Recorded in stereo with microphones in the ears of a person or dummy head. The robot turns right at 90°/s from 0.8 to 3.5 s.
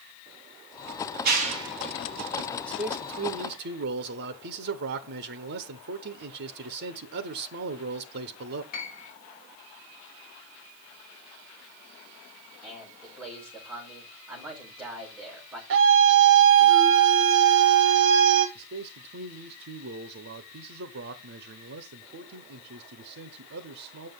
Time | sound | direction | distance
1.1 | a clap | 65° right (ahead or behind) | 3.5 m
2.6 | a man speaking | 170° left | 0.7 m
8.7 | a piano | 50° left (ahead or behind) | 2.5 m
12.6 | a man speaking | 15° right (ahead or behind) | 6.5 m
15.7 | a scream | 65° right (ahead or behind) | 1.0 m
18.6 | a man speaking | 55° right (ahead or behind) | 0.7 m